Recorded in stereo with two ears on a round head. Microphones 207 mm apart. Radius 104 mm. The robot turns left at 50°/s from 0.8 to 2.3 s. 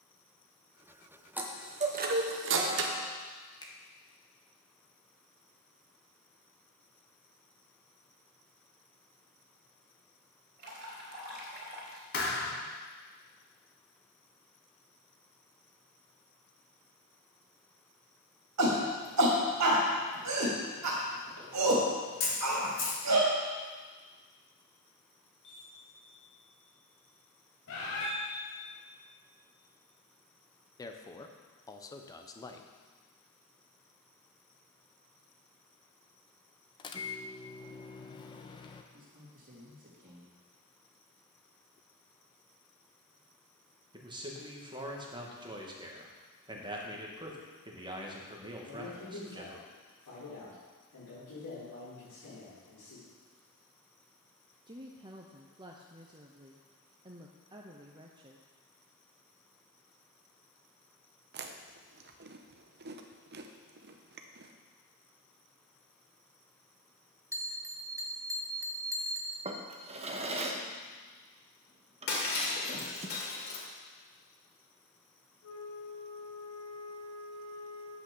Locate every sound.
1.4 s a chime: 5° right, 0.8 m; by 3.1 s 55° right, 0.8 m
3.6 s a finger snap: 20° left (ahead or behind), 1.1 m
10.6 s dripping: 50° right (ahead or behind), 3 m
12.1 s a thud: 45° left (ahead or behind), 1.9 m
18.6 s a shout: 80° right, 2 m
22.2 s a camera shutter: 80° left, 4.5 m
25.4 s a chime: 60° left (ahead or behind), 4 m
27.7 s a bird: 65° left (ahead or behind), 2.5 m
30.8 s a man speaking: 15° left (ahead or behind), 0.7 m
36.8 s a microwave: 20° left (ahead or behind), 0.6 m
38.9 s a man speaking: 40° right (ahead or behind), 2.5 m
43.9 s a man speaking: 20° right (ahead or behind), 1.4 m
48.7 s a man speaking: 90° left, 4 m
54.7 s a woman speaking: 20° right (ahead or behind), 0.5 m
61.3 s chewing: 45° right (ahead or behind), 0.6 m
67.3 s a bell: 15° right (ahead or behind), 0.8 m
69.5 s a drawer: 30° right (ahead or behind), 0.8 m
72.1 s breaking glass: 45° left (ahead or behind), 2 m
75.4 s a flute: 80° left, 4.5 m